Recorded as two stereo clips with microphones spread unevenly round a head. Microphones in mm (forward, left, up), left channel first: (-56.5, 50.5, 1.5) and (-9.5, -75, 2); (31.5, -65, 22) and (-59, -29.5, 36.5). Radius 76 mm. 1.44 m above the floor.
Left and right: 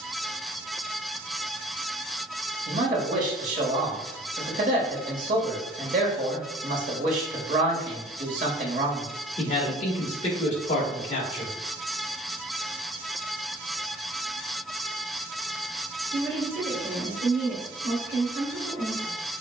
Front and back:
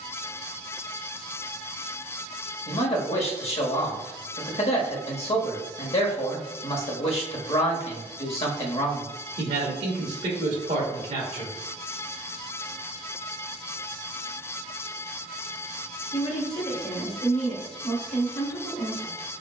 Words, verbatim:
He might have wished to show off, but the cadet had been sober, and therefore must have wished to bribe him to do something wrong. He had an inconspicuous part in the capture. You will exhibit him as the meanest, most contemptible insect.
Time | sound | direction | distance
2.7 | a man speaking | 25° right | 1.1 m
9.4 | a man speaking | 145° left | 1.5 m
16.1 | a woman speaking | 20° right | 1.6 m